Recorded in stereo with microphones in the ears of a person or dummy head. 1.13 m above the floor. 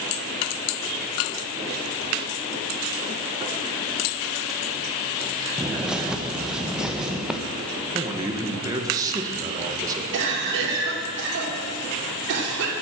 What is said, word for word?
I wonder you can bear to sit in that office at all.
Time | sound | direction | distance
5.6 | a bird | 5° right (ahead or behind) | 0.7 m
7.9 | a man speaking | 25° right (ahead or behind) | 1.2 m
10.1 | a cough | 70° right (ahead or behind) | 2.5 m